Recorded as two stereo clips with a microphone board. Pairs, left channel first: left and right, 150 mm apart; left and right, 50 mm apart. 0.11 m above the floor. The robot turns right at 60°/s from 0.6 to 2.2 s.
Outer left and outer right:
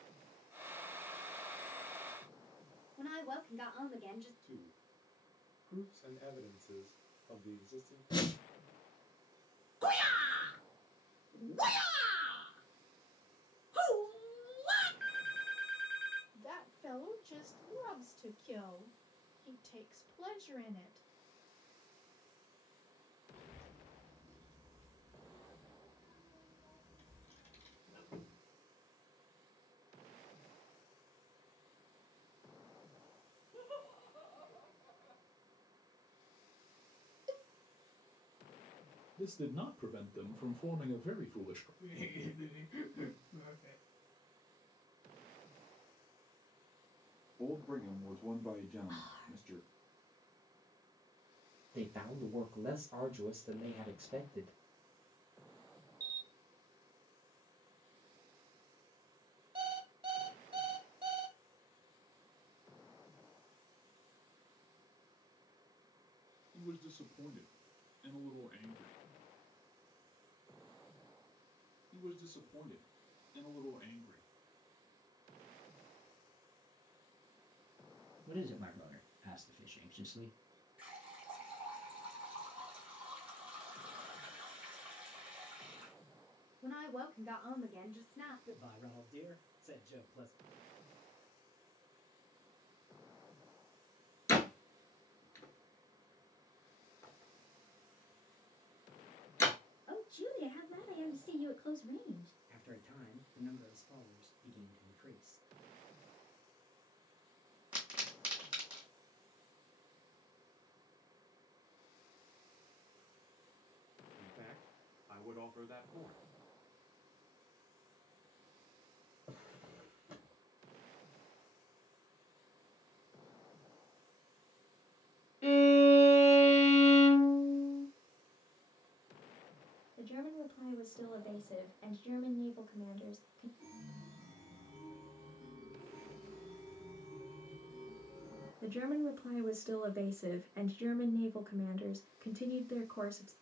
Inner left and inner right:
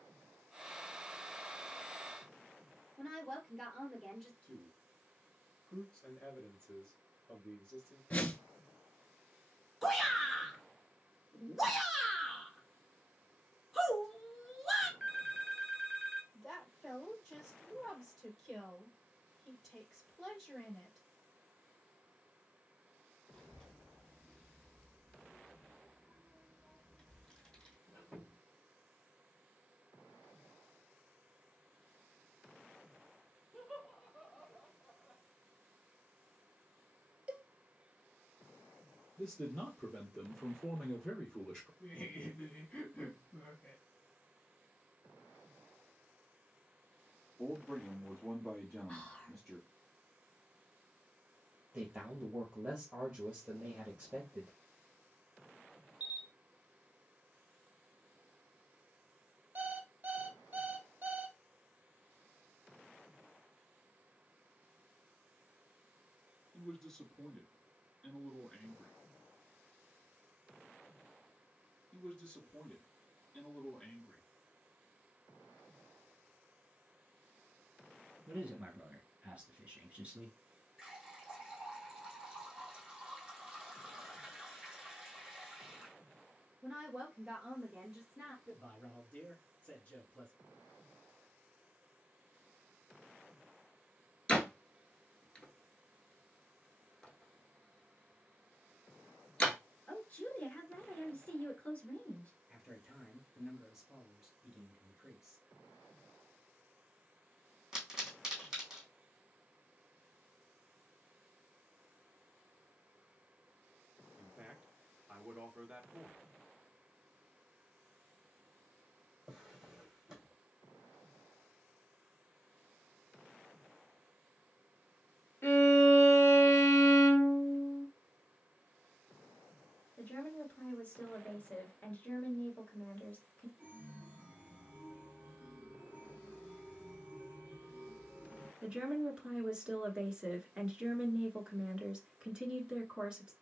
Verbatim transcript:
When I woke and got home again, just... Two. Proofs and evidences of the existence... That fellow just loves to kill. He takes pleasure in it. This did not prevent them from forming a very foolish... Old Brigham was won by a gentleman, Mister They found the work less arduous than they had expected. He was disappointed and a little angry. He was disappointed and a little angry. What is it, my brother? Asked the fish anxiously. When I woke and got home again, just snapped. Goodbye, Ronald dear, said Joe pleasantly. Oh, Julia, how glad I am to see you at close range. After a time, the number of his followers began to increase. In fact, I would offer that point. The German reply was still evasive, and German naval commanders could... The German reply was still evasive, and German naval commanders continued their course of...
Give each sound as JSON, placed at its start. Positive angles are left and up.
{"t": 3.0, "sound": "a woman speaking", "side_deg": 0, "distance_m": 2.0}
{"t": 4.4, "sound": "a man speaking", "side_deg": 15, "distance_m": 1.9}
{"t": 8.1, "sound": "a whoosh", "side_deg": 30, "distance_m": 0.5}
{"t": 9.8, "sound": "a shout", "side_deg": -5, "distance_m": 1.2}
{"t": 15.0, "sound": "a phone ringing", "side_deg": 0, "distance_m": 1.1}
{"t": 16.3, "sound": "a woman speaking", "side_deg": 0, "distance_m": 3.0}
{"t": 23.3, "sound": "a child speaking", "side_deg": 10, "distance_m": 2.0}
{"t": 27.9, "sound": "a squeak", "side_deg": 15, "distance_m": 2.0}
{"t": 33.5, "sound": "laughter", "side_deg": -5, "distance_m": 3.0}
{"t": 37.3, "sound": "a cowbell", "side_deg": -25, "distance_m": 0.6}
{"t": 39.2, "sound": "a man speaking", "side_deg": 10, "distance_m": 2.0}
{"t": 41.8, "sound": "laughter", "side_deg": 20, "distance_m": 2.5}
{"t": 47.4, "sound": "a man speaking", "side_deg": 0, "distance_m": 1.4}
{"t": 48.9, "sound": "whispering", "side_deg": 20, "distance_m": 2.5}
{"t": 51.7, "sound": "a man speaking", "side_deg": -15, "distance_m": 1.8}
{"t": 56.0, "sound": "a camera shutter", "side_deg": -25, "distance_m": 1.2}
{"t": 59.5, "sound": "an alarm clock", "side_deg": -35, "distance_m": 1.2}
{"t": 66.5, "sound": "a man speaking", "side_deg": 10, "distance_m": 1.2}
{"t": 71.9, "sound": "a man speaking", "side_deg": 15, "distance_m": 3.0}
{"t": 78.3, "sound": "a man speaking", "side_deg": -25, "distance_m": 2.0}
{"t": 80.8, "sound": "a running tap", "side_deg": -10, "distance_m": 2.0}
{"t": 86.6, "sound": "a woman speaking", "side_deg": -15, "distance_m": 1.4}
{"t": 88.5, "sound": "a man speaking", "side_deg": 20, "distance_m": 1.8}
{"t": 94.3, "sound": "a door slam", "side_deg": 20, "distance_m": 1.2}
{"t": 99.9, "sound": "a woman speaking", "side_deg": 30, "distance_m": 1.7}
{"t": 102.5, "sound": "a man speaking", "side_deg": -5, "distance_m": 1.9}
{"t": 107.7, "sound": "a pop", "side_deg": -10, "distance_m": 2.5}
{"t": 114.2, "sound": "a man speaking", "side_deg": -25, "distance_m": 1.1}
{"t": 119.3, "sound": "a drawer", "side_deg": -10, "distance_m": 2.0}
{"t": 125.4, "sound": "a violin", "side_deg": 50, "distance_m": 0.7}
{"t": 130.0, "sound": "a woman speaking", "side_deg": 30, "distance_m": 1.2}
{"t": 133.6, "sound": "a chime", "side_deg": -30, "distance_m": 1.1}
{"t": 138.6, "sound": "a woman speaking", "side_deg": -15, "distance_m": 1.2}